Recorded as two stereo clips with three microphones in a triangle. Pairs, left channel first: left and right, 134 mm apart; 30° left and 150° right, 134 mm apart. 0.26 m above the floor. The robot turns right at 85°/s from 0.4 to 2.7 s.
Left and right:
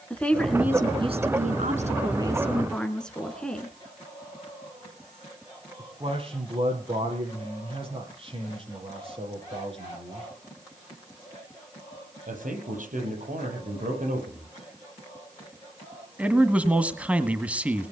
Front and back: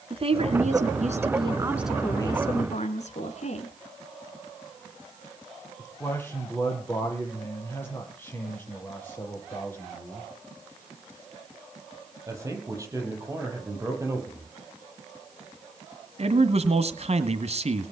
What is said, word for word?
A favorite amusement used to be an obstacle race when the barn was full of hay. The flesh and blood body of man has not changed in the last several thousand years. A safe which stood in a corner had been broken open. Edward was most kindly received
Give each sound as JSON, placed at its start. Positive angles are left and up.
{"t": 0.1, "sound": "a woman speaking", "azimuth_deg": 170, "distance_m": 3.5}
{"t": 5.8, "sound": "a man speaking", "azimuth_deg": -45, "distance_m": 8.0}
{"t": 12.3, "sound": "a man speaking", "azimuth_deg": -85, "distance_m": 8.5}
{"t": 16.2, "sound": "a man speaking", "azimuth_deg": -170, "distance_m": 1.7}